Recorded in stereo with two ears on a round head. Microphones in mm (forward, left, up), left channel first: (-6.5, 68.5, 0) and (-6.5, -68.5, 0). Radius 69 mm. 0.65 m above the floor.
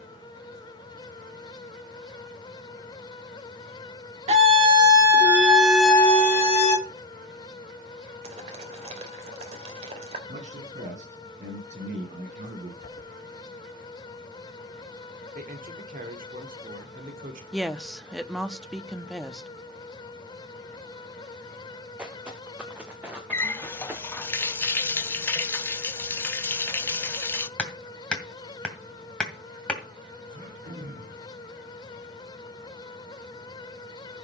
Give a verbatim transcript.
Much distressed, and to me unaccountably. They entered the carriage once more, and the coach... Yes, it must be confessed.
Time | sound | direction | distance
4.3 | a scream | 45° right (ahead or behind) | 1.5 m
8.2 | boiling | 45° right (ahead or behind) | 2.5 m
10.3 | a man speaking | 50° right (ahead or behind) | 9.5 m
12.8 | a whoosh | 70° left (ahead or behind) | 1.8 m
15.3 | a man speaking | 60° right (ahead or behind) | 2 m
17.5 | a woman speaking | 5° right (ahead or behind) | 0.6 m
22.0 | footsteps | 10° right (ahead or behind) | 2 m
23.3 | a running tap | 15° left (ahead or behind) | 0.5 m
27.6 | hammering | 5° left (ahead or behind) | 2 m
30.3 | throat clearing | 65° right (ahead or behind) | 10 m